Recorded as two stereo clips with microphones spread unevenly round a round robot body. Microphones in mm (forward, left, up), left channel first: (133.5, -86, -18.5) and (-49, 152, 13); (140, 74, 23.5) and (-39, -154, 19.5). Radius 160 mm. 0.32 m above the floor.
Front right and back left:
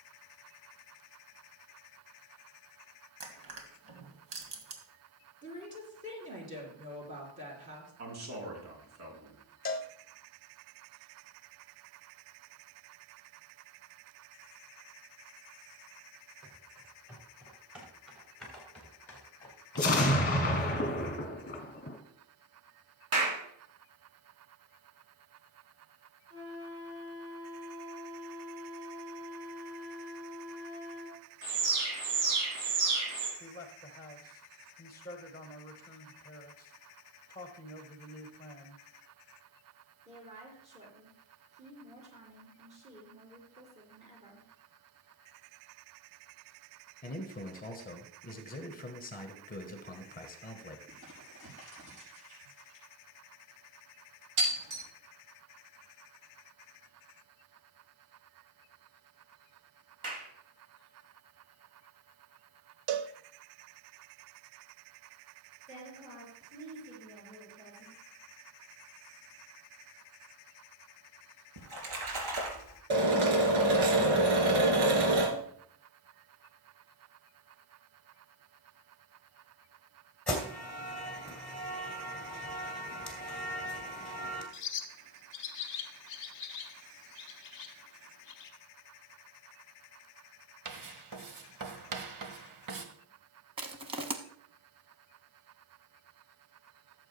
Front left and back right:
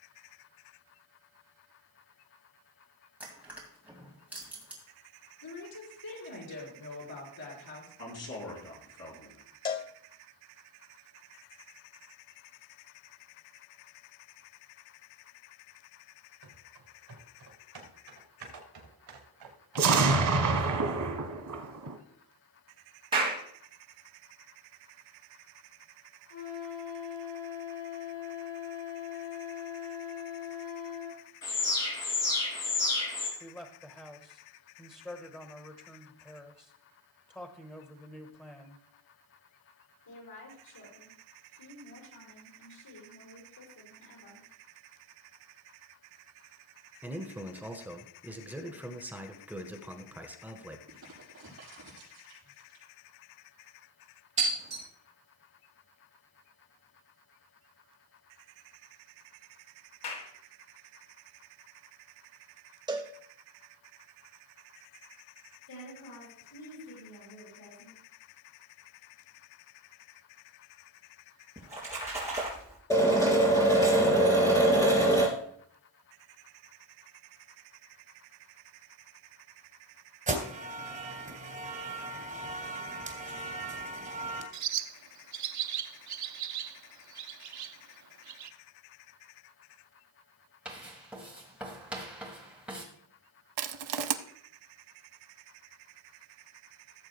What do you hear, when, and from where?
3.2 s crushing: 145° left, 2 m
5.4 s a woman speaking: 60° left, 4 m
8.0 s a man speaking: 95° left, 4 m
9.7 s a cowbell: straight ahead, 1.0 m
16.4 s running footsteps: 150° right, 4 m; by 20.3 s 125° right, 2 m
19.8 s an explosion: 115° right, 1.6 m
23.1 s a clap: 160° left, 4 m
26.3 s a flute: 75° left, 5 m
31.4 s an alarm: 95° left, 3.5 m
33.4 s a man speaking: 15° right, 1.3 m
40.0 s a woman speaking: 60° left, 5 m
47.0 s a man speaking: 50° right, 1.3 m
50.9 s crumpling: straight behind, 6 m
54.4 s breaking glass: 160° left, 4.5 m
60.0 s a clap: 65° left, 2 m
62.9 s a cowbell: 160° left, 0.6 m
65.7 s a woman speaking: 50° left, 5.5 m
71.6 s a splash: 150° left, 3.5 m
72.9 s a drill: 135° left, 3.5 m
80.3 s an alarm: 120° right, 2 m
84.5 s a bird: 105° right, 0.6 m
90.7 s writing: 145° left, 1.4 m
93.6 s crushing: 155° right, 0.5 m